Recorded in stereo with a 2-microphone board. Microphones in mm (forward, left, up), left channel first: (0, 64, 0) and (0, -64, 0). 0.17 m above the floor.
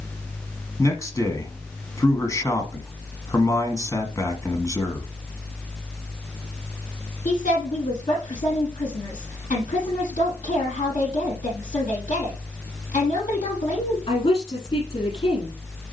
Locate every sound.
0.8 s a man speaking: 25° left (ahead or behind), 1.4 m
7.2 s a woman speaking: 75° left (ahead or behind), 5.5 m
14.1 s a woman speaking: 50° left (ahead or behind), 5 m